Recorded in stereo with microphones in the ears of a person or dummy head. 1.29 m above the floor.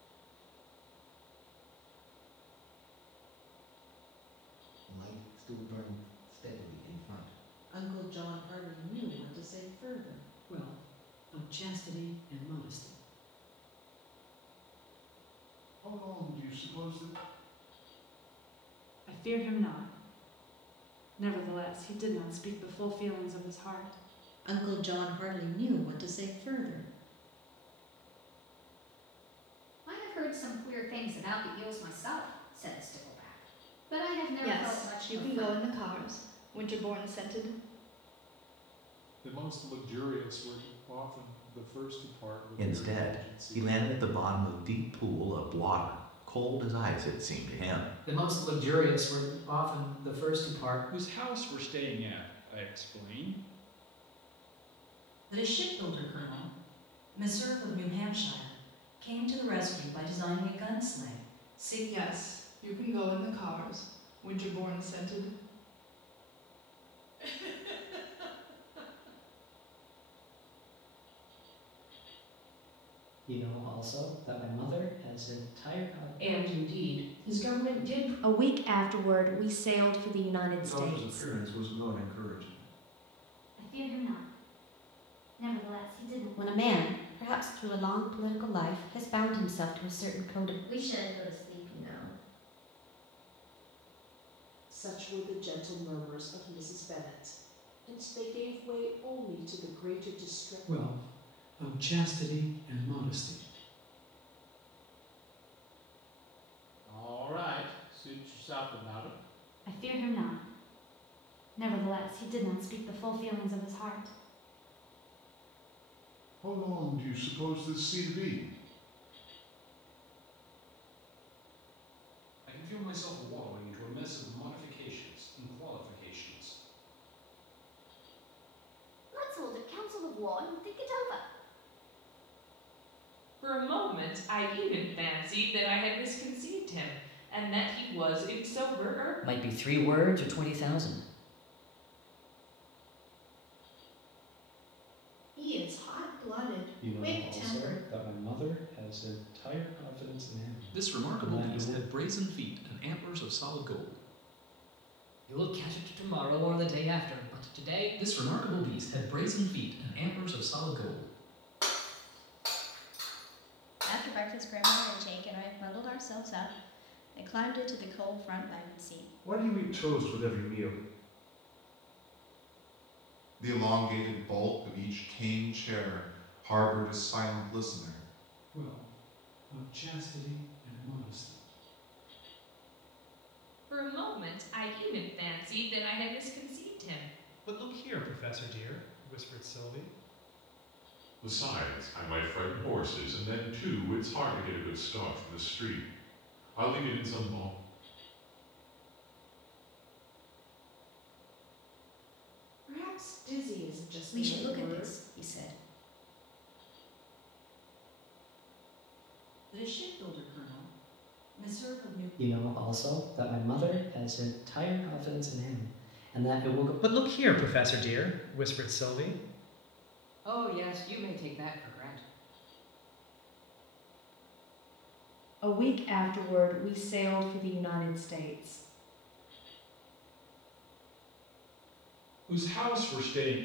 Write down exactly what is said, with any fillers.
Light still burned steadily in front. Uncle John hardly knew what to say further. Well, on chastity and modesty. How long do you suppose that? I fear him not. Nevertheless, he did not speak the full feelings of his heart. Uncle John hardly knew what to say further. I have heard some queer things about the eels myself, said Stickleback. But I have never yes, felt much. You can go in the cars, Winterbourne assented. The most luxurious were often the first to part with. Instead, he landed at the bottom of a deep pool of water, cold as ice it seemed to him. The most luxurious were often the first to part. Whose house we're staying at, I explained. That a shipbuilder colonel, Meserve of New Hampshire, came to the rescue by designing a gun sleigh. See? Yes, you can go in the cars, Winterbourne assented. You know also that my mother has an entire country. And indeed, his government did. A week afterward, we sailed for the United States. His appearance was not encouraging. I fear him not. Nevertheless, he didn't. When a man, perhaps through a long political life, has bound himself to a certain code of... We shan't go to sleep now. Such were the gentle murmurs of Missus Bennet, and they gave way only to the greater distress. Well, of chastity and modesty. All right, suit yourself about it. I fear him not. Nevertheless, he did not speak the full feelings of his heart. How long do you suppose this sea to be? I can feel myself wallowing into a mess of modifications and qualifications. Let's hold a council of war and think it over. For a moment, I even fancied that I had misconceived him, and that he was in sober. Might be three words or twenty thousand. He is hot-blooded, you know quick-tempered. That my mother has entire confidence in him. This remarkable beast had brazen feet and antlers of solid gold. You will catch it tomorrow or the day after, but today... This remarkable beast had brazen feet and antlers of solid gold. After breakfast, Grandmother and Jake and I bundled ourselves up and climbed into the cold front wagon seat. Why do you eat toast with every meal? The elongated bulk of each cane chair harbored a silent listener. Well, of chastity and modesty. For a moment, I even fancied that I had misconceived him. But look here, Professor dear, whispered Sylvie. Besides, I might frighten horses, and then, too, it's hard to get a good start from the street. I'll leave it in some ball. Perhaps dizzy isn't just We should look word. at this, he said. The shipbuilder colonel, Meserve of New... You know also that my mother has entire confidence in him, and that it will go... But look here, Professor dear, whispered Sylvie. Oh, yes, you may take that for granted. A week afterward, we sailed for the United States. Whose house we're staying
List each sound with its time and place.
4.9 s a man speaking: 70° right (ahead or behind), 1.3 m; by 7.4 s 15° right (ahead or behind), 2 m
7.7 s a woman speaking: 15° right (ahead or behind), 1.0 m
10.5 s a man speaking: 15° left (ahead or behind), 0.6 m
15.8 s a man speaking: 45° right (ahead or behind), 1.6 m
17.1 s tapping: 50° right (ahead or behind), 2.0 m
19.1 s a woman speaking: 5° left (ahead or behind), 0.7 m
24.4 s a woman speaking: 30° right (ahead or behind), 0.8 m
29.9 s a woman speaking: 45° right (ahead or behind), 1.4 m
34.4 s a woman speaking: 5° right (ahead or behind), 0.8 m
39.2 s a man speaking: 15° right (ahead or behind), 0.5 m
42.6 s a man speaking: 55° right (ahead or behind), 0.6 m
48.1 s a man speaking: 10° right (ahead or behind), 1.9 m
50.9 s a man speaking: 40° right (ahead or behind), 0.7 m
55.3 s a woman speaking: 55° right (ahead or behind), 1.6 m
61.9 s a woman speaking: 30° right (ahead or behind), 1.3 m
67.2 s a giggle: 35° right (ahead or behind), 0.9 m
73.3 s a man speaking: 35° right (ahead or behind), 1.5 m
76.2 s a woman speaking: 50° right (ahead or behind), 1.9 m
78.2 s a woman speaking: 75° right (ahead or behind), 0.5 m
80.6 s a man speaking: 60° right (ahead or behind), 1.4 m
83.6 s a woman speaking: 45° right (ahead or behind), 1.6 m
86.4 s a woman speaking: 30° left (ahead or behind), 0.6 m
90.7 s a woman speaking: 50° right (ahead or behind), 1.8 m
94.7 s a woman speaking: 10° right (ahead or behind), 1.1 m
100.7 s a man speaking: 25° right (ahead or behind), 0.8 m
106.9 s a man speaking: 5° right (ahead or behind), 2.0 m
109.7 s a woman speaking: 5° left (ahead or behind), 1.0 m
116.4 s a man speaking: 5° right (ahead or behind), 0.6 m
122.5 s a man speaking: 25° right (ahead or behind), 1.9 m
129.1 s a woman speaking: 15° right (ahead or behind), 0.8 m
133.4 s a woman speaking: 30° right (ahead or behind), 1.0 m
139.2 s a man speaking: 45° left (ahead or behind), 0.5 m
145.4 s a woman speaking: 45° right (ahead or behind), 1.8 m
146.8 s a man speaking: 10° right (ahead or behind), 0.9 m
150.7 s a man speaking: 75° right (ahead or behind), 0.6 m
155.3 s a man speaking: 80° right, 0.9 m
158.0 s a man speaking: 70° right (ahead or behind), 1.2 m
161.6 s breaking glass: 10° right (ahead or behind), 0.8 m
163.8 s a woman speaking: 80° left, 0.6 m
169.2 s a man speaking: centre (ahead or behind), 1.7 m
173.4 s a man speaking: 65° right (ahead or behind), 1.3 m
178.5 s a man speaking: 25° right (ahead or behind), 1.4 m
183.7 s a woman speaking: 60° right (ahead or behind), 1.1 m
187.5 s a man speaking: 45° left (ahead or behind), 0.8 m
191.2 s a man speaking: 30° right (ahead or behind), 1.6 m
202.7 s a woman speaking: 10° right (ahead or behind), 0.8 m
204.1 s a woman speaking: 50° left (ahead or behind), 0.7 m
209.5 s a woman speaking: 45° right (ahead or behind), 1.5 m
212.2 s a man speaking: 65° right (ahead or behind), 1.0 m
216.8 s a man speaking: 55° left (ahead or behind), 0.5 m
220.2 s a man speaking: 25° right (ahead or behind), 0.6 m
225.4 s a woman speaking: 40° left (ahead or behind), 0.9 m
232.3 s a man speaking: 35° right (ahead or behind), 1.1 m